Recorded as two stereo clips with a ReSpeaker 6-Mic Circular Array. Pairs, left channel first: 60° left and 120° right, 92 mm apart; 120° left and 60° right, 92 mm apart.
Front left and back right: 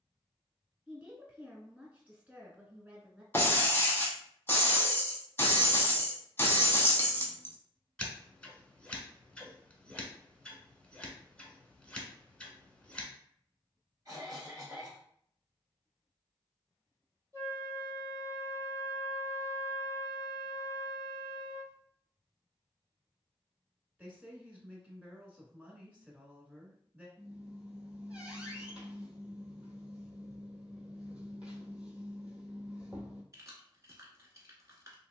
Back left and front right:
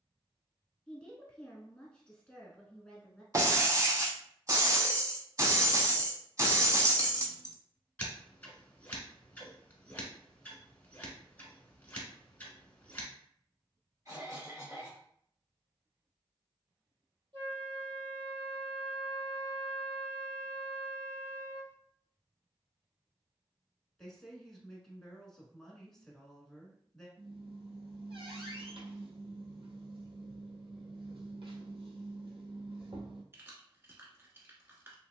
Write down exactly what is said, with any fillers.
He did appear much disturbed when he read the letter. They say he's making barrels of money, said Oliver. They...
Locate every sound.
0.9 s a woman speaking: 175° right, 1.2 m
3.3 s breaking glass: 5° right, 0.8 m
8.0 s scissors: 115° left, 0.9 m
14.1 s a cough: 90° right, 1.9 m
17.3 s a flute: 65° right, 1.8 m
24.0 s a woman speaking: 160° right, 1.1 m
27.2 s a squeak: 45° right, 0.8 m
33.3 s keys jangling: 100° right, 1.0 m